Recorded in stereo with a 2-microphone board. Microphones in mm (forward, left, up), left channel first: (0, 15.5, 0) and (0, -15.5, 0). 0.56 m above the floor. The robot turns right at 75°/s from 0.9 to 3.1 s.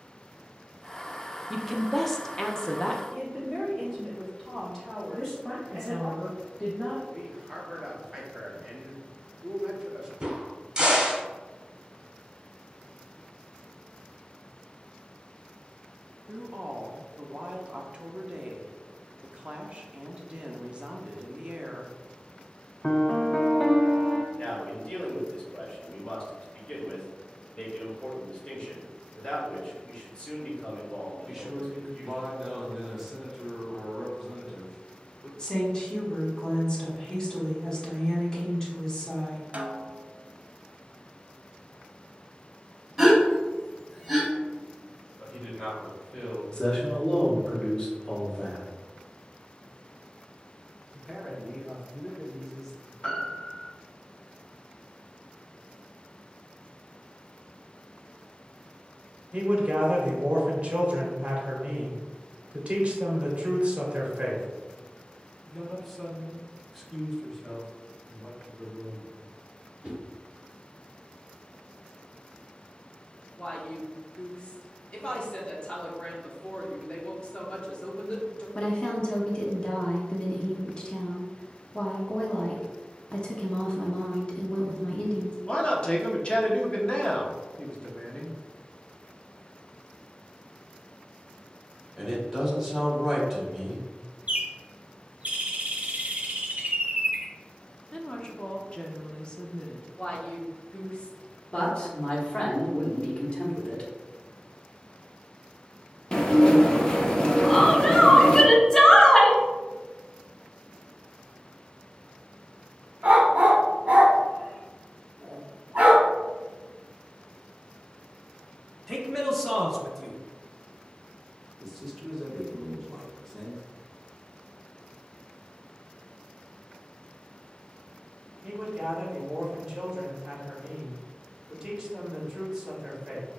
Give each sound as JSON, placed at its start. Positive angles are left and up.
{"t": 1.5, "sound": "a woman speaking", "side_deg": -10, "distance_m": 0.6}
{"t": 3.1, "sound": "a woman speaking", "side_deg": 10, "distance_m": 1.1}
{"t": 5.1, "sound": "a woman speaking", "side_deg": 5, "distance_m": 1.0}
{"t": 7.1, "sound": "a man speaking", "side_deg": -20, "distance_m": 0.9}
{"t": 10.2, "sound": "a crack", "side_deg": -25, "distance_m": 1.7}
{"t": 16.3, "sound": "a woman speaking", "side_deg": -35, "distance_m": 0.7}
{"t": 22.8, "sound": "a piano", "side_deg": 10, "distance_m": 0.5}
{"t": 24.4, "sound": "a man speaking", "side_deg": 25, "distance_m": 1.8}
{"t": 31.2, "sound": "a man speaking", "side_deg": -10, "distance_m": 1.4}
{"t": 35.4, "sound": "a woman speaking", "side_deg": 20, "distance_m": 1.5}
{"t": 39.5, "sound": "a snare drum", "side_deg": -45, "distance_m": 0.5}
{"t": 43.0, "sound": "a gasp", "side_deg": -5, "distance_m": 1.1}
{"t": 45.2, "sound": "a man speaking", "side_deg": 25, "distance_m": 1.9}
{"t": 46.5, "sound": "a man speaking", "side_deg": 25, "distance_m": 1.3}
{"t": 50.9, "sound": "a man speaking", "side_deg": 5, "distance_m": 1.2}
{"t": 53.0, "sound": "a piano", "side_deg": 25, "distance_m": 1.1}
{"t": 59.3, "sound": "a man speaking", "side_deg": -40, "distance_m": 1.1}
{"t": 65.5, "sound": "a man speaking", "side_deg": 5, "distance_m": 0.9}
{"t": 69.8, "sound": "a whoosh", "side_deg": -30, "distance_m": 1.5}
{"t": 73.4, "sound": "a woman speaking", "side_deg": 35, "distance_m": 1.2}
{"t": 78.5, "sound": "a woman speaking", "side_deg": 30, "distance_m": 0.8}
{"t": 85.5, "sound": "a man speaking", "side_deg": 35, "distance_m": 0.9}
{"t": 92.0, "sound": "a man speaking", "side_deg": -5, "distance_m": 1.9}
{"t": 94.3, "sound": "a bird", "side_deg": -45, "distance_m": 0.7}
{"t": 97.9, "sound": "a woman speaking", "side_deg": 25, "distance_m": 0.6}
{"t": 100.0, "sound": "a woman speaking", "side_deg": 35, "distance_m": 1.0}
{"t": 101.5, "sound": "a man speaking", "side_deg": 30, "distance_m": 1.3}
{"t": 106.1, "sound": "dishes clattering", "side_deg": 25, "distance_m": 0.7}
{"t": 107.4, "sound": "a woman speaking", "side_deg": 20, "distance_m": 1.0}
{"t": 113.0, "sound": "a dog barking", "side_deg": -45, "distance_m": 1.1}
{"t": 118.9, "sound": "a man speaking", "side_deg": 0, "distance_m": 0.9}
{"t": 121.6, "sound": "a man speaking", "side_deg": 0, "distance_m": 1.3}
{"t": 128.4, "sound": "a man speaking", "side_deg": -15, "distance_m": 2.0}